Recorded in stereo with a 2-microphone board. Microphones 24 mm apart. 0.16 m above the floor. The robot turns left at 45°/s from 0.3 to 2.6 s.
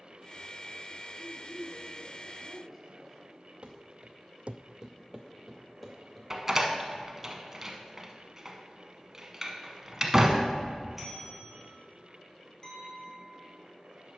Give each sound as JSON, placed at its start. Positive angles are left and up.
{"t": 1.2, "sound": "a woman speaking", "azimuth_deg": -110, "distance_m": 2.0}
{"t": 3.6, "sound": "running footsteps", "side_deg": -45, "distance_m": 1.0}
{"t": 6.3, "sound": "a door slam", "side_deg": -20, "distance_m": 0.9}
{"t": 11.0, "sound": "a bell", "side_deg": -5, "distance_m": 2.5}
{"t": 12.6, "sound": "a clink", "side_deg": 30, "distance_m": 2.0}